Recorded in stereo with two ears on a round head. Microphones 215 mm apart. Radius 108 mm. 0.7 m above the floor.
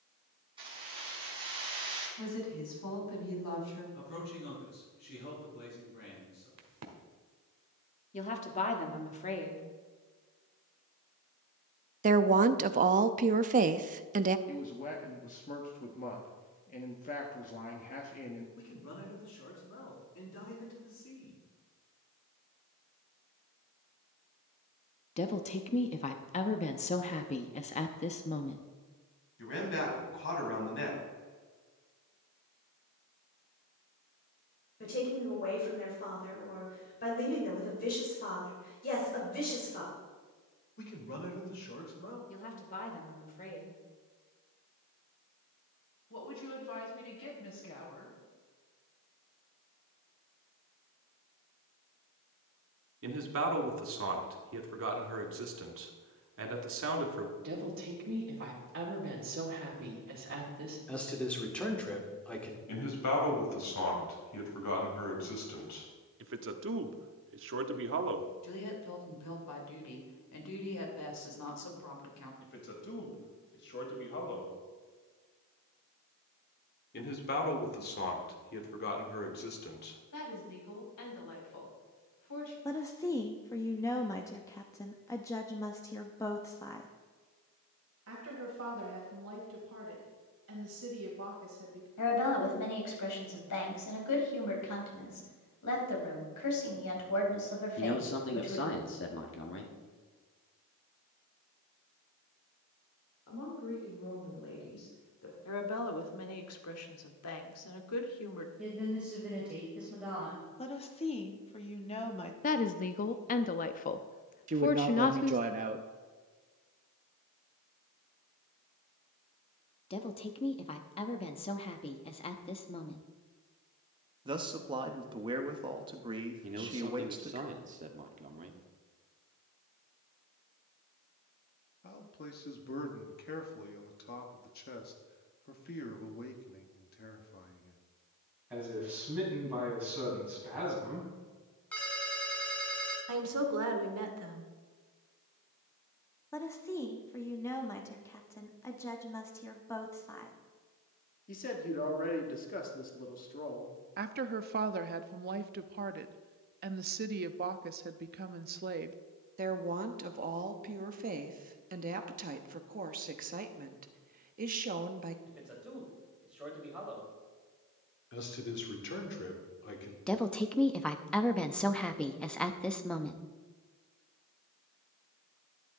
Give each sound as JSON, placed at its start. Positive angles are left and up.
{"t": 0.6, "sound": "keys jangling", "side_deg": -20, "distance_m": 4.5}
{"t": 2.2, "sound": "a woman speaking", "side_deg": 80, "distance_m": 5.5}
{"t": 3.9, "sound": "a man speaking", "side_deg": 45, "distance_m": 6.0}
{"t": 6.6, "sound": "a crack", "side_deg": -75, "distance_m": 1.5}
{"t": 8.1, "sound": "a woman speaking", "side_deg": 30, "distance_m": 1.6}
{"t": 12.0, "sound": "a woman speaking", "side_deg": -35, "distance_m": 0.6}
{"t": 14.5, "sound": "a man speaking", "side_deg": 35, "distance_m": 1.3}
{"t": 18.6, "sound": "a man speaking", "side_deg": 60, "distance_m": 5.5}
{"t": 25.2, "sound": "a woman speaking", "side_deg": 30, "distance_m": 0.7}
{"t": 29.4, "sound": "a man speaking", "side_deg": 50, "distance_m": 4.0}
{"t": 34.8, "sound": "a woman speaking", "side_deg": 40, "distance_m": 3.5}
{"t": 40.8, "sound": "a man speaking", "side_deg": 40, "distance_m": 3.0}
{"t": 42.3, "sound": "a woman speaking", "side_deg": 35, "distance_m": 2.5}
{"t": 46.1, "sound": "a woman speaking", "side_deg": 55, "distance_m": 3.5}
{"t": 53.0, "sound": "a man speaking", "side_deg": -60, "distance_m": 2.0}
{"t": 57.4, "sound": "a woman speaking", "side_deg": -55, "distance_m": 2.5}
{"t": 60.9, "sound": "a man speaking", "side_deg": 5, "distance_m": 2.0}
{"t": 62.7, "sound": "a man speaking", "side_deg": 80, "distance_m": 4.0}
{"t": 66.2, "sound": "a man speaking", "side_deg": -55, "distance_m": 1.2}
{"t": 68.4, "sound": "a woman speaking", "side_deg": 75, "distance_m": 3.0}
{"t": 72.4, "sound": "a man speaking", "side_deg": 50, "distance_m": 3.0}
{"t": 76.9, "sound": "a man speaking", "side_deg": 45, "distance_m": 2.0}
{"t": 80.1, "sound": "a woman speaking", "side_deg": 70, "distance_m": 5.0}
{"t": 82.7, "sound": "a woman speaking", "side_deg": 15, "distance_m": 0.7}
{"t": 88.1, "sound": "a woman speaking", "side_deg": -60, "distance_m": 3.5}
{"t": 92.0, "sound": "a woman speaking", "side_deg": 80, "distance_m": 4.0}
{"t": 97.8, "sound": "a man speaking", "side_deg": 55, "distance_m": 1.5}
{"t": 103.3, "sound": "a woman speaking", "side_deg": 60, "distance_m": 3.0}
{"t": 105.5, "sound": "a woman speaking", "side_deg": 70, "distance_m": 1.6}
{"t": 108.6, "sound": "a woman speaking", "side_deg": -5, "distance_m": 3.0}
{"t": 110.6, "sound": "a woman speaking", "side_deg": 25, "distance_m": 1.3}
{"t": 112.4, "sound": "a woman speaking", "side_deg": 35, "distance_m": 0.6}
{"t": 114.5, "sound": "a man speaking", "side_deg": -30, "distance_m": 0.6}
{"t": 119.9, "sound": "a woman speaking", "side_deg": 25, "distance_m": 0.7}
{"t": 124.2, "sound": "a man speaking", "side_deg": -20, "distance_m": 1.0}
{"t": 126.4, "sound": "a man speaking", "side_deg": -30, "distance_m": 1.3}
{"t": 131.8, "sound": "a man speaking", "side_deg": 40, "distance_m": 1.2}
{"t": 138.5, "sound": "a man speaking", "side_deg": -5, "distance_m": 5.5}
{"t": 141.7, "sound": "a ringtone", "side_deg": 5, "distance_m": 3.0}
{"t": 143.1, "sound": "a woman speaking", "side_deg": -65, "distance_m": 1.8}
{"t": 146.3, "sound": "a woman speaking", "side_deg": 10, "distance_m": 1.2}
{"t": 151.3, "sound": "a man speaking", "side_deg": 35, "distance_m": 1.6}
{"t": 154.0, "sound": "a woman speaking", "side_deg": -40, "distance_m": 0.6}
{"t": 159.4, "sound": "a woman speaking", "side_deg": -35, "distance_m": 0.9}
{"t": 165.3, "sound": "a man speaking", "side_deg": -5, "distance_m": 4.0}
{"t": 168.1, "sound": "a man speaking", "side_deg": 50, "distance_m": 2.0}
{"t": 170.1, "sound": "a woman speaking", "side_deg": 5, "distance_m": 0.7}